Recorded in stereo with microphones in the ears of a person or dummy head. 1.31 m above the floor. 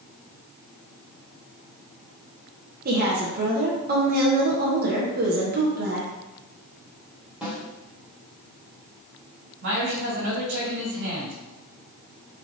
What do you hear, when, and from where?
2.9 s a woman speaking: 45° right (ahead or behind), 0.7 m
7.4 s a snare drum: 5° right (ahead or behind), 1.5 m
9.6 s a man speaking: 65° right (ahead or behind), 1.8 m